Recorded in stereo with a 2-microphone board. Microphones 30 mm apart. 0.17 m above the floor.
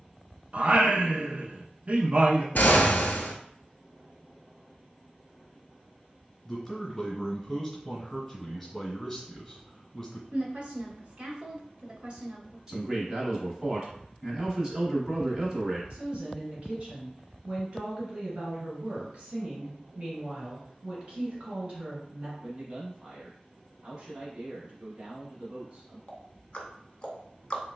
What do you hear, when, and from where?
0.5 s singing: 50° right (ahead or behind), 0.6 m
2.5 s an explosion: 65° left (ahead or behind), 0.6 m
6.5 s a man speaking: 5° left (ahead or behind), 1.7 m
10.3 s a woman speaking: 35° right (ahead or behind), 1.3 m
12.7 s a man speaking: 20° right (ahead or behind), 1.3 m
15.9 s a woman speaking: 35° right (ahead or behind), 1.8 m
22.4 s a man speaking: 25° right (ahead or behind), 1.2 m
26.1 s ticking: 35° left (ahead or behind), 0.8 m